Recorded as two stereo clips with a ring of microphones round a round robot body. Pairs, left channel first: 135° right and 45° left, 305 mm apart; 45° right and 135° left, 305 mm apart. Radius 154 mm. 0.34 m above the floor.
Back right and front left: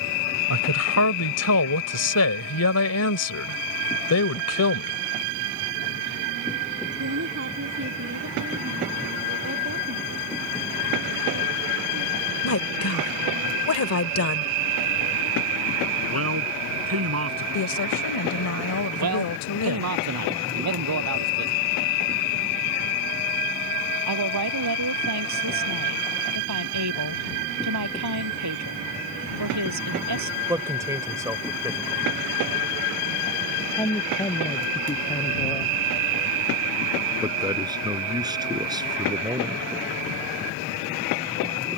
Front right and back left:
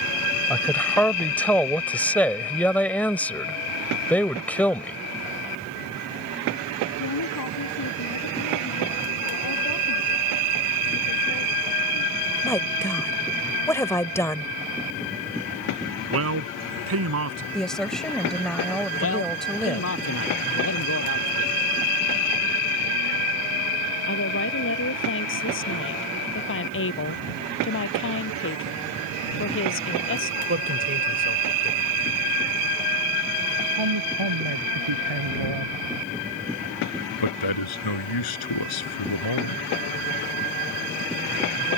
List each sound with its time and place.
0.5 s a man speaking: 130° right
7.0 s a woman speaking: 10° right
12.4 s a woman speaking: 125° right
16.1 s a man speaking: 90° left
17.5 s a woman speaking: 135° right
19.0 s a man speaking: 5° left
24.1 s a woman speaking: 10° left
30.5 s a man speaking: 120° left
33.7 s a woman speaking: 150° left
37.2 s a man speaking: 35° right